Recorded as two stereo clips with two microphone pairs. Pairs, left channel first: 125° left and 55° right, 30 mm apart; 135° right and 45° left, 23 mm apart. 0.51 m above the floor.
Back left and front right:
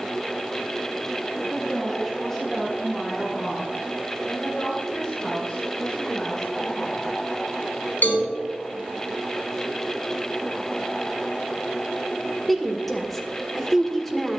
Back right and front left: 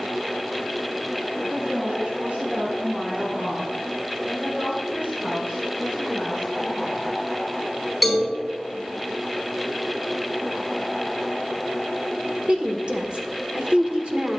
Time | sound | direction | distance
1.5 | a woman speaking | 45° left | 2.5 m
8.0 | a cowbell | 130° left | 4 m
12.5 | a woman speaking | 50° left | 1.2 m